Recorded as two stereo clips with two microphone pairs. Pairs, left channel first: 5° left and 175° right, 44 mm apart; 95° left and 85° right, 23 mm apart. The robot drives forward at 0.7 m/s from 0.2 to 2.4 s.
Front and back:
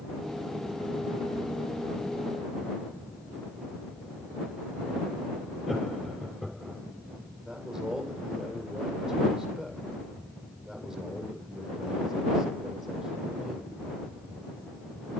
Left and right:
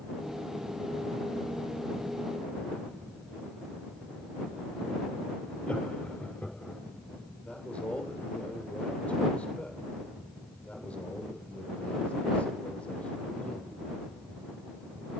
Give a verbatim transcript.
That was all that the other directors could. That was all that the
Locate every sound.
5.7 s laughter: 105° left, 2.5 m
7.4 s a man speaking: 115° left, 4 m